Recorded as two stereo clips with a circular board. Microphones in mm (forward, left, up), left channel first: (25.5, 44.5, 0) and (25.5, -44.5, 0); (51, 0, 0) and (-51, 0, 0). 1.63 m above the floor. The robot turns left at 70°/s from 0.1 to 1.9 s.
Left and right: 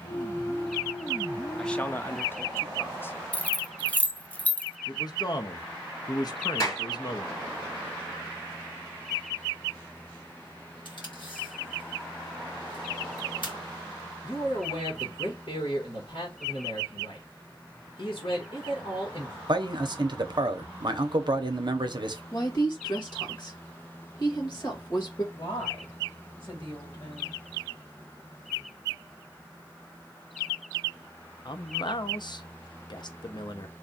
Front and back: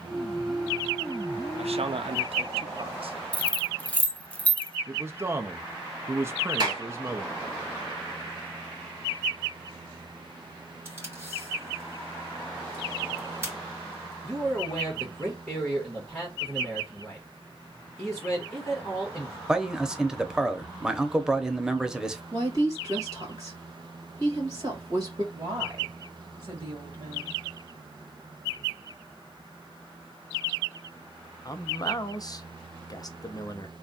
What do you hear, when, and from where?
1.6 s a man speaking: 175° left, 0.6 m; by 3.2 s 155° left, 0.6 m
3.3 s keys jangling: 50° left, 0.5 m
4.9 s a man speaking: 120° left, 0.5 m
6.6 s a clap: 135° left, 2.5 m
10.8 s tape being pulled: 115° left, 2.0 m
14.2 s a man speaking: 85° left, 1.5 m
19.5 s a man speaking: 100° right, 0.7 m
22.3 s a woman speaking: 130° left, 1.9 m
25.3 s a woman speaking: 125° left, 2 m
31.4 s a man speaking: 50° left, 0.6 m